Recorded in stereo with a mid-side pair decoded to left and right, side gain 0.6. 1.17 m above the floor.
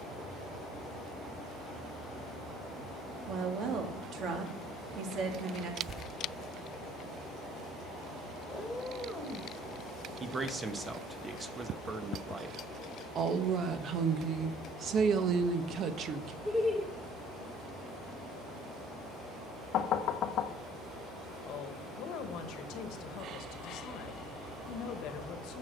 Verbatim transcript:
Well, well, Trot, he said, coming up. He braced himself to the exquisite burden of life. All right, Hungry, sail in and cut your key. Oh, Laura wants your taste of hocus to decide. You know better what's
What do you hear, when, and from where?
3.3 s a woman speaking: 55° right, 2.0 m
5.8 s tearing paper: 20° right, 1.3 m
8.5 s a cat meowing: 10° left, 2 m
10.2 s a man speaking: 20° right, 1.0 m
13.2 s a woman speaking: 50° right, 1.0 m
16.4 s laughter: 15° right, 1.9 m
19.7 s knocking: 55° left, 0.7 m
21.5 s a woman speaking: 65° left, 1.2 m